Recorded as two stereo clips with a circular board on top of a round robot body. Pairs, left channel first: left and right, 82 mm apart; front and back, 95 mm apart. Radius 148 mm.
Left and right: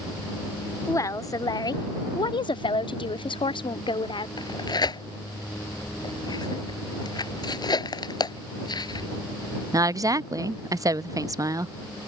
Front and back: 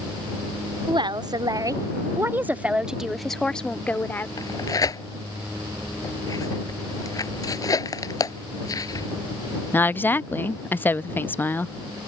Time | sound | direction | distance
0.9 | a woman speaking | 145° left | ?
4.4 | tearing paper | 55° left | ?
9.7 | a woman speaking | 60° right | ?